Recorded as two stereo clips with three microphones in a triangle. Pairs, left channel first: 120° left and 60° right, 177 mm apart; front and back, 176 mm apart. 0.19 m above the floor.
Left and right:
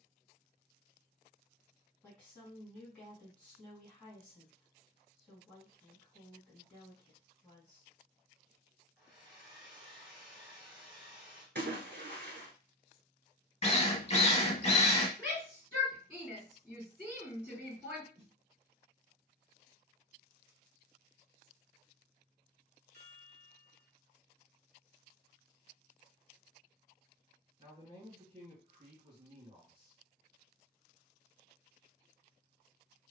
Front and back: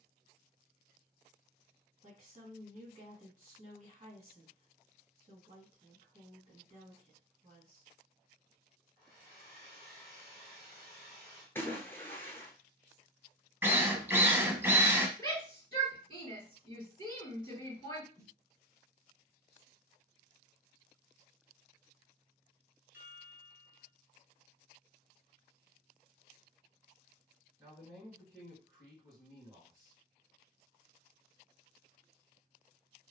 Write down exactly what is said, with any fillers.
like some new-gathered snowy hyacinth, so white and cold and delicate it was. Mister Penis, you seem to be point... Now the name of the king of Crete was Minos.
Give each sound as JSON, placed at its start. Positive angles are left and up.
{"t": 2.0, "sound": "a woman speaking", "azimuth_deg": -160, "distance_m": 1.9}
{"t": 9.0, "sound": "a hair dryer", "azimuth_deg": -120, "distance_m": 2.0}
{"t": 11.6, "sound": "a splash", "azimuth_deg": -75, "distance_m": 0.7}
{"t": 13.6, "sound": "a drill", "azimuth_deg": 110, "distance_m": 0.6}
{"t": 15.2, "sound": "a shout", "azimuth_deg": -160, "distance_m": 2.0}
{"t": 18.2, "sound": "a snare drum", "azimuth_deg": -110, "distance_m": 1.0}
{"t": 22.9, "sound": "a chime", "azimuth_deg": -100, "distance_m": 1.2}
{"t": 27.6, "sound": "a man speaking", "azimuth_deg": -115, "distance_m": 2.0}